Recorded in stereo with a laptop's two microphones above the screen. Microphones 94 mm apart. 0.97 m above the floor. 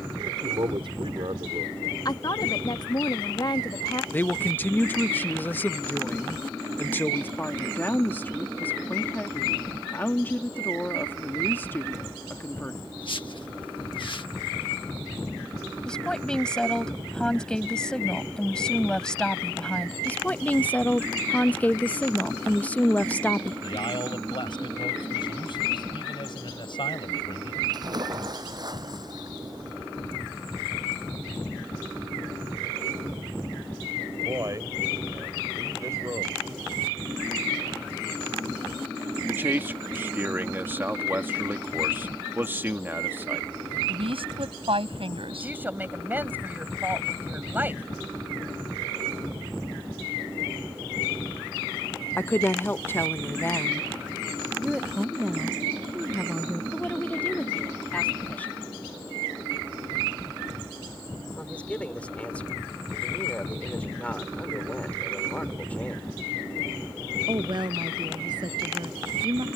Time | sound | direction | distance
0.2 | a man speaking | 70° right (ahead or behind) | ?
2.0 | a woman speaking | 45° left (ahead or behind) | ?
4.1 | a man speaking | 20° left (ahead or behind) | ?
7.4 | a woman speaking | 20° left (ahead or behind) | ?
13.0 | a whoosh | 60° left (ahead or behind) | ?
15.8 | a woman speaking | 5° left (ahead or behind) | ?
20.1 | a woman speaking | 15° left (ahead or behind) | ?
23.6 | a man speaking | 60° left (ahead or behind) | ?
27.7 | a splash | 45° right (ahead or behind) | ?
34.2 | a man speaking | 40° right (ahead or behind) | ?
39.3 | a man speaking | 20° right (ahead or behind) | ?
43.9 | a woman speaking | 75° right (ahead or behind) | ?
45.3 | a woman speaking | 20° right (ahead or behind) | ?
52.2 | a woman speaking | 25° left (ahead or behind) | ?
54.6 | a woman speaking | 5° right (ahead or behind) | ?
56.7 | a woman speaking | 15° left (ahead or behind) | ?
61.4 | a man speaking | 15° left (ahead or behind) | ?
67.3 | a woman speaking | 50° right (ahead or behind) | ?